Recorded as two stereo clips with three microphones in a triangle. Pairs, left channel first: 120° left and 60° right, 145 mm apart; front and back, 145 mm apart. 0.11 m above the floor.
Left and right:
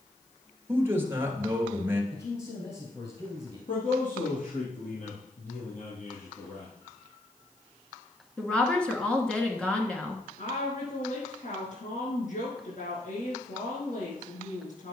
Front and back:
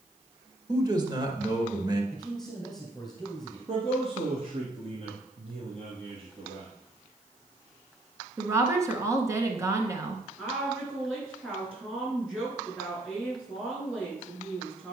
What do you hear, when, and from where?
0.7 s a man speaking: 130° right, 2.0 m
2.1 s a man speaking: 85° left, 2 m
3.7 s a man speaking: 135° left, 3 m
8.4 s a woman speaking: 170° right, 1.4 m
10.4 s a woman speaking: 100° left, 5.5 m